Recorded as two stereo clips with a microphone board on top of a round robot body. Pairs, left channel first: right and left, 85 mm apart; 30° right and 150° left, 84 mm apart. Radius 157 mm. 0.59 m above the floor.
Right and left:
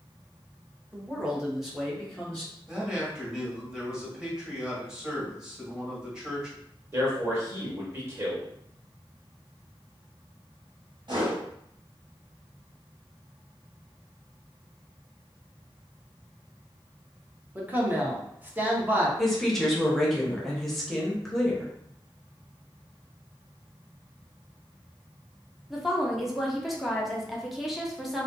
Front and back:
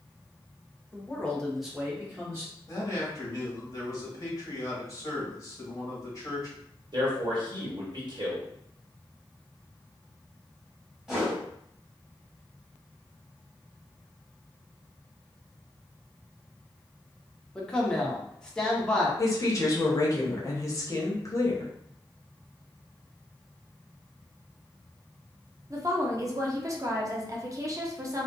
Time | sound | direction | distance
0.9 | a man speaking | 20° left | 1.1 m
2.7 | a man speaking | 10° left | 1.4 m
6.9 | a man speaking | 140° left | 1.4 m
11.1 | a whoosh | 70° left | 1.7 m
17.6 | a man speaking | 45° left | 0.9 m
19.2 | a woman speaking | 5° right | 1.0 m
25.7 | a woman speaking | 175° left | 0.8 m